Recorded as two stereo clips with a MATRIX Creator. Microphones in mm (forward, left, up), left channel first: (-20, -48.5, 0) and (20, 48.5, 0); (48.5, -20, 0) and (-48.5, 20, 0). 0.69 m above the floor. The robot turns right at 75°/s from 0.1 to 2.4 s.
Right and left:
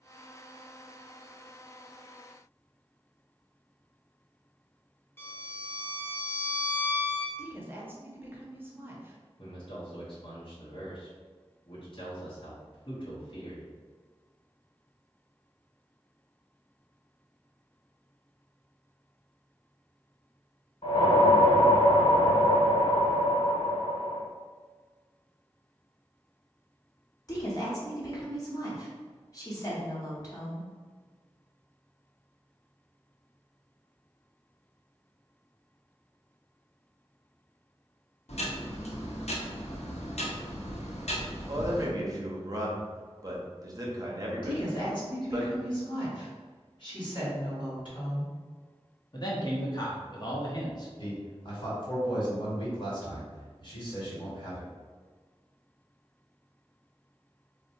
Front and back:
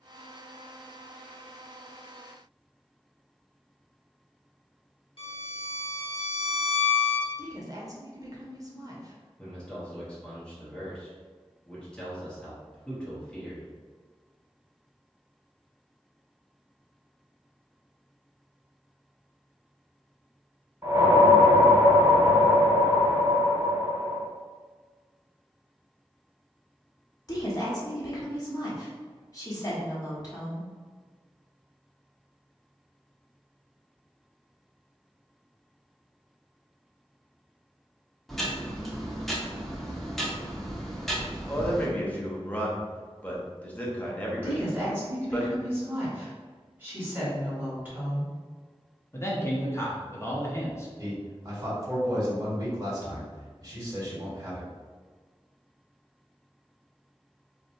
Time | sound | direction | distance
5.2 | a violin | 45° right | 0.6 m
7.4 | a woman speaking | 130° left | 0.7 m
9.4 | a man speaking | 100° right | 0.8 m
20.8 | a whoosh | 140° right | 1.6 m
27.3 | a woman speaking | 65° right | 1.1 m
38.3 | ticking | 110° right | 0.6 m
41.5 | a man speaking | 45° left | 0.7 m
44.4 | a woman speaking | 135° right | 1.8 m
49.1 | a man speaking | 80° right | 0.8 m
51.0 | a man speaking | 145° right | 1.6 m